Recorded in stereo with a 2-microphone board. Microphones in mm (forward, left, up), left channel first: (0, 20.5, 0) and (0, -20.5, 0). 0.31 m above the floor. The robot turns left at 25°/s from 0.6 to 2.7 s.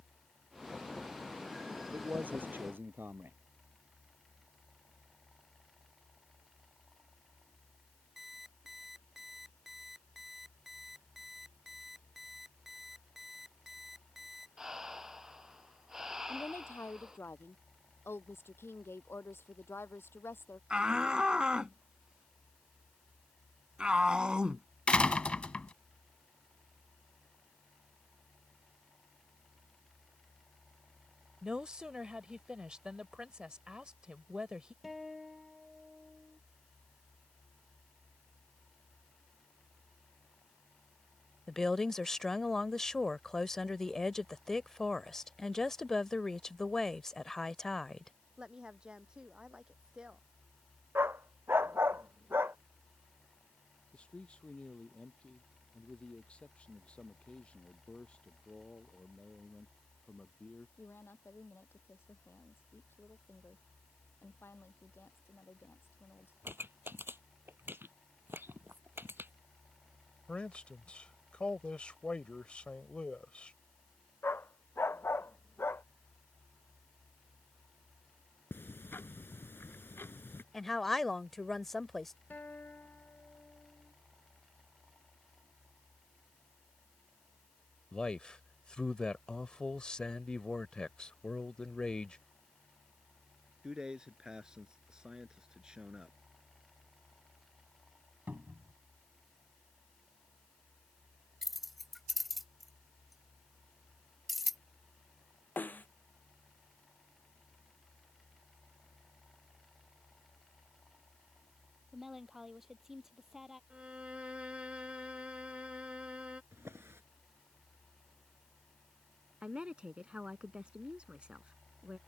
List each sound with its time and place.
1.9 s a man speaking: 35° right (ahead or behind); by 3.4 s 55° right (ahead or behind)
8.2 s an alarm clock: 5° right (ahead or behind)
14.6 s breathing: 15° right (ahead or behind)
16.3 s a woman speaking: 70° left (ahead or behind)
20.7 s a shout: 20° right (ahead or behind)
24.9 s a door slam: 25° left (ahead or behind)
31.4 s a woman speaking: 20° right (ahead or behind)
34.8 s a guitar: centre (ahead or behind)
41.5 s a woman speaking: 15° left (ahead or behind)
48.4 s a woman speaking: 20° right (ahead or behind)
51.0 s a dog barking: 65° right (ahead or behind)
53.9 s a man speaking: 30° left (ahead or behind)
60.8 s a woman speaking: 70° left (ahead or behind)
66.4 s a pop: 60° right (ahead or behind)
70.3 s a man speaking: 30° left (ahead or behind)
74.2 s a dog barking: 70° left (ahead or behind)
78.5 s ticking: 60° left (ahead or behind)
80.5 s a woman speaking: 10° left (ahead or behind)
82.3 s a guitar: 50° left (ahead or behind)
87.9 s a man speaking: 25° left (ahead or behind)
93.6 s a man speaking: 20° right (ahead or behind)
98.3 s a cupboard door: 45° right (ahead or behind)
101.4 s keys jangling: centre (ahead or behind)
105.6 s a snare drum: 45° left (ahead or behind)
111.9 s a woman speaking: 10° right (ahead or behind)
113.7 s a violin: 30° right (ahead or behind)
116.5 s a drawer: 75° right (ahead or behind)
119.4 s a woman speaking: 25° right (ahead or behind)